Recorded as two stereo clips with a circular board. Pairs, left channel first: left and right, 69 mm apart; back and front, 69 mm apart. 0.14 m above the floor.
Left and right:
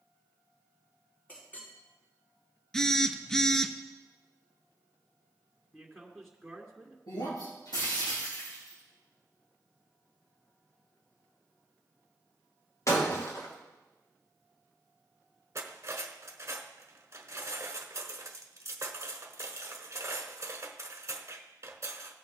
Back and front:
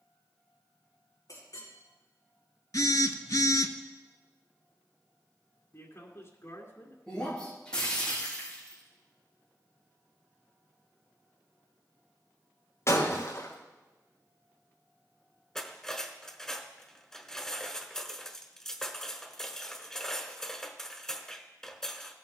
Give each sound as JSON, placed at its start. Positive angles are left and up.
{"t": 1.3, "sound": "a clink", "azimuth_deg": 155, "distance_m": 5.5}
{"t": 2.7, "sound": "a phone buzzing", "azimuth_deg": 170, "distance_m": 0.7}
{"t": 5.7, "sound": "a man speaking", "azimuth_deg": 175, "distance_m": 2.5}
{"t": 7.1, "sound": "breaking glass", "azimuth_deg": 100, "distance_m": 5.0}
{"t": 12.9, "sound": "breaking glass", "azimuth_deg": 130, "distance_m": 3.0}
{"t": 15.6, "sound": "cutlery clinking", "azimuth_deg": -100, "distance_m": 1.2}